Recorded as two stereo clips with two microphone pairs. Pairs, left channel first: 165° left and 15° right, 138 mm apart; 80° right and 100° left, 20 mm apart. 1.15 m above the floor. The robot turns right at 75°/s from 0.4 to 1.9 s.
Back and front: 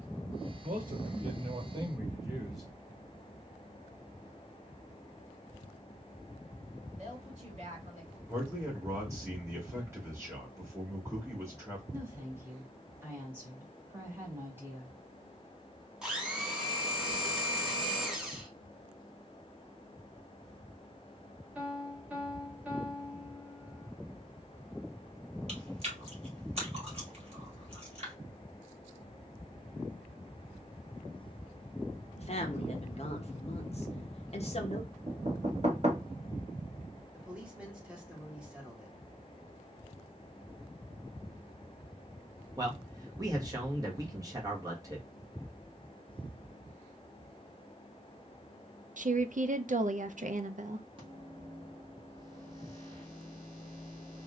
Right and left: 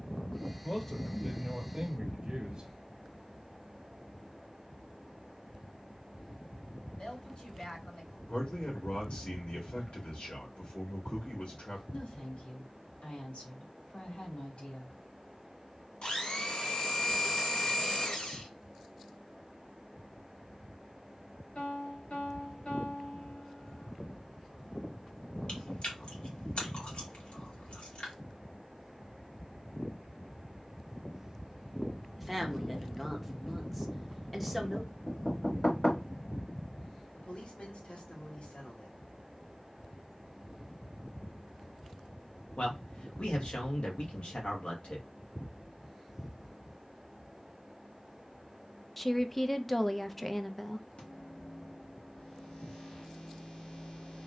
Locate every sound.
0.6 s a man speaking: 45° right, 1.2 m; by 2.7 s 55° left, 1.2 m
7.0 s a woman speaking: 50° right, 2.5 m
8.3 s a man speaking: 85° right, 2 m
11.9 s a woman speaking: 85° right, 2.5 m
16.0 s a blender: 95° right, 1.5 m
21.6 s a piano: 90° right, 1.5 m
25.5 s chewing: 55° right, 2.5 m
32.2 s a woman speaking: 165° right, 0.9 m
35.1 s knocking: 50° right, 2.5 m
37.1 s a man speaking: 95° right, 1.7 m
42.6 s a man speaking: 75° right, 1.6 m
49.0 s a woman speaking: 5° left, 0.6 m
51.0 s a microwave: 65° right, 2.0 m